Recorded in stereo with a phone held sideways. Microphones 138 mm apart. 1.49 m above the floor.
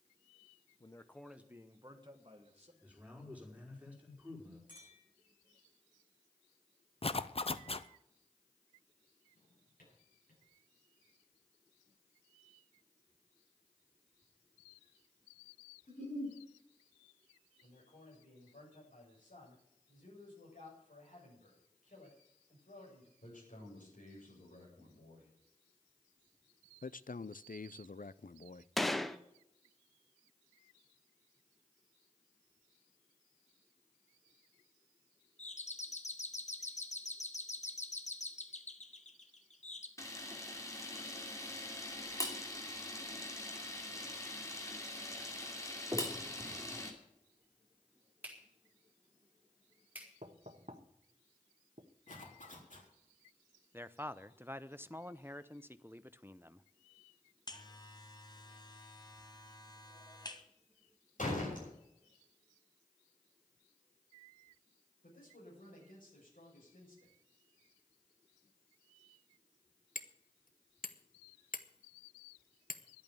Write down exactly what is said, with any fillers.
when their corn is being burnt up by the sun. This round was a manifest improvement. When their corn is being burnt up by the sun, Zulus look out for a heaven bird, kill it, and throw it in. Fetch down the staves of the rack, my boy. Fetch down the staves of the rack, my boy. Their father divided a small inheritance equally between them. But this would have run against their strongest instinct.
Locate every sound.
0.8 s a man speaking: 35° left (ahead or behind), 0.9 m; by 2.7 s 45° right (ahead or behind), 2.5 m
2.8 s a man speaking: 10° right (ahead or behind), 5 m
4.7 s a clink: 75° left (ahead or behind), 8.5 m
7.0 s a zipper: 45° left (ahead or behind), 0.7 m
9.3 s a drawer: 80° left, 8.5 m
15.9 s a giggle: 65° left (ahead or behind), 8.5 m
17.6 s a man speaking: 70° left (ahead or behind), 8 m
23.2 s a man speaking: 70° left (ahead or behind), 8.5 m
26.8 s a man speaking: 80° left, 0.5 m
28.8 s a gunshot: centre (ahead or behind), 0.8 m
35.4 s a doorbell: 55° left (ahead or behind), 1.3 m
40.0 s a camera shutter: 25° left (ahead or behind), 2.5 m
45.9 s a finger snap: 10° right (ahead or behind), 4 m
50.2 s knocking: 65° right (ahead or behind), 1.0 m
52.1 s a zipper: 65° left (ahead or behind), 4 m
53.7 s a man speaking: 15° right (ahead or behind), 0.6 m
57.5 s a buzzer: 30° left (ahead or behind), 1.5 m
61.2 s a door slam: 70° left (ahead or behind), 7.5 m
65.0 s a man speaking: 85° left, 6.5 m
70.0 s hammering: 80° left, 1.0 m